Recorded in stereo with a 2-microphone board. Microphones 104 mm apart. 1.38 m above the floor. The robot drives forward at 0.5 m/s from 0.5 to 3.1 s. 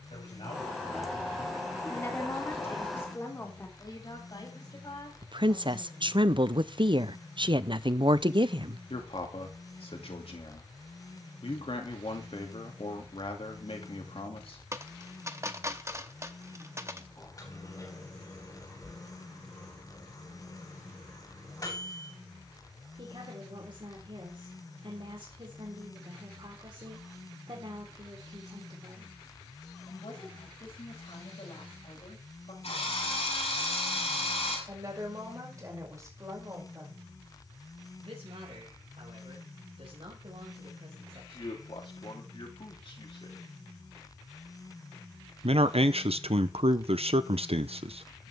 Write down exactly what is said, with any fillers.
Another moment, it was flung open. Will you dog bite, Mister Claus? The princess trembled with fear. She had nothing more to give him. Dear Papa, said Georgina, will you grant me one favor, or rather, make me a promise? He coveted what was not his, and masked his envy with a hypocrisy that now appeared contemptible. Wasn't this in the time of the last tiger? Another moment, and it was flung open. This matter, however, does not belong to the present section. You have lost one of your boots, you say. Men are anxious to improve their circumstances,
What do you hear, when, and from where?
0.1 s a man speaking: 70° left (ahead or behind), 7 m; by 2.9 s 65° left (ahead or behind), 7.5 m
1.9 s a woman speaking: 25° left (ahead or behind), 3.5 m
3.8 s a woman speaking: 45° left (ahead or behind), 7.5 m
5.2 s a woman speaking: 50° right (ahead or behind), 0.6 m
8.9 s a man speaking: 65° left (ahead or behind), 2.5 m
14.7 s a dropped coin: 30° right (ahead or behind), 0.9 m
17.2 s a microwave: 35° left (ahead or behind), 9 m
23.0 s a woman speaking: 55° right (ahead or behind), 3.5 m
29.9 s a woman speaking: 85° left, 6.5 m
32.6 s a drill: 85° left, 7.5 m
34.7 s a woman speaking: 30° right (ahead or behind), 6 m
38.0 s a man speaking: 65° right (ahead or behind), 6 m
41.3 s a man speaking: 60° left (ahead or behind), 3 m
45.4 s a man speaking: 75° right (ahead or behind), 0.6 m